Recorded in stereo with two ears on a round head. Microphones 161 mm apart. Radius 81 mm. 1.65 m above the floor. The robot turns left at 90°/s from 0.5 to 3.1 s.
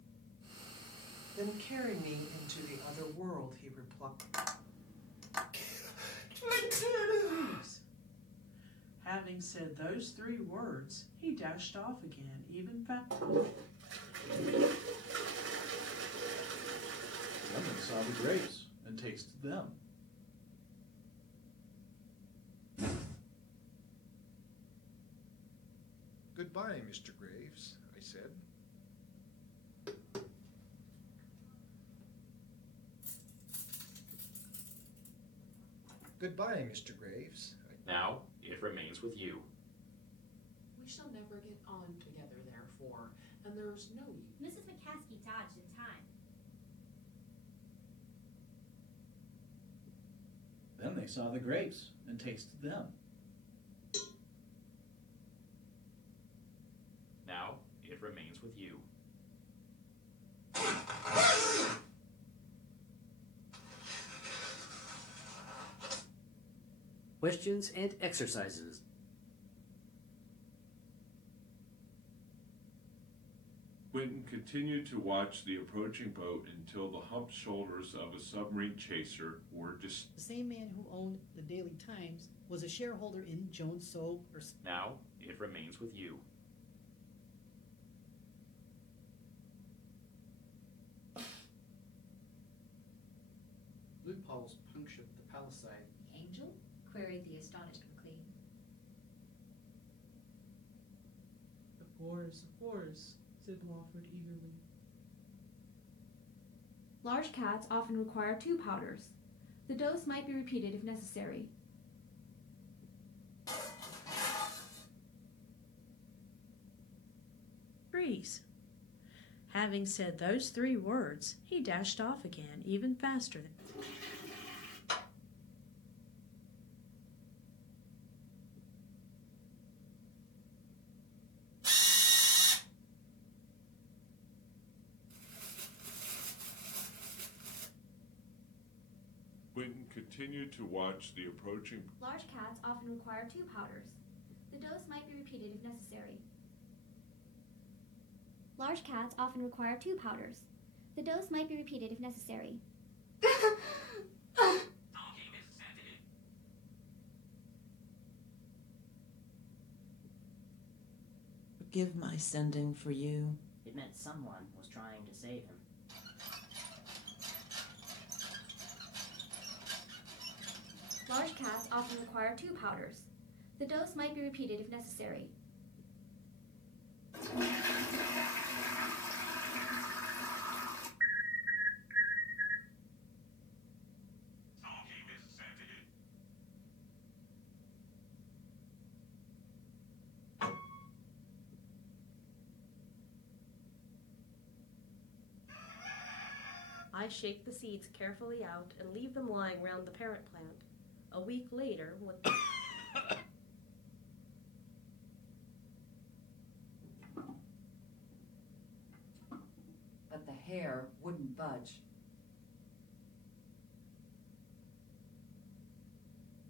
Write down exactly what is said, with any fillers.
Then carry me into the other world, he replied. Please. Having said those three words, he dashed off again, even faster. Lemon saw the grapes and tasted them. Goodbye, Mister Graves, I said. Goodbye, Mister Graves. Now, it remains with you. We shall never get on together, therefore, and there's no use. Missus McCaskey dodged in time. Then they saw the grapes and tasted them. Now, it remains with you. Questions and exercises. Quentin continued to watch the approaching boat until the humped shoulders of a submarine chaser were distinct. The same man who owned the Daily Times was a shareholder in Jones Soap. Or... Now, it remains with you. Loopholes punctured the palisade. The angel? Queried the astonished McLean. Of course, of course, said Lawford eagerly. Large cats often require two powders. The dose might be repeated if necessary. Freeze. Having said those three words, he dashed off again, even faster than... Quentin continued to watch the approaching... Large cats often require two powders. The dose might be repeated if necessary. Large cats often require two powders. The dose might be repeated if necessary. Forgive my sending for you. It meant someone was trying to save him. Large cats often require two powders. The dose might be repeated if necessary. I shake the seeds carefully out and leave them lying round the parent plant. A week later, with the but the hair wouldn't budge.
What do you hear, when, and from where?
1.4 s a woman speaking: 20° right, 1.9 m; by 4.1 s 175° right, 1.9 m
4.2 s tapping: 5° right (ahead or behind), 1.2 m
5.5 s a sneeze: 20° left (ahead or behind), 2.5 m
7.3 s a woman speaking: 15° left (ahead or behind), 2.5 m
13.1 s a toilet flushing: 70° right (ahead or behind), 0.6 m
17.5 s a man speaking: 25° right (ahead or behind), 1.2 m
22.8 s an explosion: 10° right (ahead or behind), 1.7 m
26.4 s a man speaking: 75° left (ahead or behind), 0.6 m
29.7 s tapping: 10° right (ahead or behind), 1.3 m
33.0 s keys jangling: 20° left (ahead or behind), 3 m
36.2 s a man speaking: 50° right (ahead or behind), 0.9 m
37.9 s a man speaking: 25° right (ahead or behind), 1.5 m
40.8 s a woman speaking: 45° left (ahead or behind), 2.5 m
44.4 s a woman speaking: 45° right (ahead or behind), 1.6 m
50.8 s a man speaking: 45° right (ahead or behind), 1.5 m
53.9 s a cowbell: 45° left (ahead or behind), 1.0 m
57.2 s a man speaking: 5° left (ahead or behind), 1.0 m
60.5 s a zipper: 5° left (ahead or behind), 2 m
67.2 s a man speaking: 15° left (ahead or behind), 0.7 m
73.9 s a man speaking: 50° right (ahead or behind), 1.7 m
80.2 s a man speaking: 40° left (ahead or behind), 0.7 m
84.6 s a man speaking: 10° right (ahead or behind), 0.8 m
91.2 s a snare drum: 10° right (ahead or behind), 1.1 m
94.0 s a man speaking: 70° left (ahead or behind), 1.9 m
96.0 s a woman speaking: 70° left (ahead or behind), 2 m
101.8 s a woman speaking: 50° right (ahead or behind), 1.8 m
107.0 s a woman speaking: 55° left (ahead or behind), 0.7 m
113.5 s dishes clattering: 20° left (ahead or behind), 0.9 m
117.9 s a woman speaking: 65° left (ahead or behind), 0.6 m
123.6 s a toilet flushing: 15° left (ahead or behind), 2 m
124.9 s a clap: 65° left (ahead or behind), 2 m
131.6 s a drill: 20° right (ahead or behind), 1.3 m
135.1 s tearing paper: 50° right (ahead or behind), 1.4 m
139.6 s a man speaking: 40° left (ahead or behind), 0.7 m
142.0 s a woman speaking: 75° left (ahead or behind), 1.8 m
148.6 s a woman speaking: 40° right (ahead or behind), 0.6 m
153.2 s a gasp: 50° left (ahead or behind), 1.2 m
154.9 s whispering: 65° left (ahead or behind), 1.8 m
161.6 s a woman speaking: 35° left (ahead or behind), 0.5 m
163.7 s a man speaking: 10° right (ahead or behind), 1.0 m
165.9 s a squeak: 20° right (ahead or behind), 0.9 m
171.1 s a woman speaking: 60° right (ahead or behind), 0.8 m
177.1 s a toilet flushing: 10° left (ahead or behind), 1.4 m
181.0 s an alarm: 10° right (ahead or behind), 1.1 m
184.6 s whispering: 55° left (ahead or behind), 2 m
190.4 s a piano: 80° left, 1.7 m
195.5 s a bird: 20° left (ahead or behind), 3 m
196.9 s a woman speaking: 75° left (ahead or behind), 0.8 m
202.2 s a cough: 45° left (ahead or behind), 0.7 m
206.8 s footsteps: 10° right (ahead or behind), 2.5 m; by 209.8 s 35° left (ahead or behind), 2.5 m
210.1 s a woman speaking: 50° left (ahead or behind), 2 m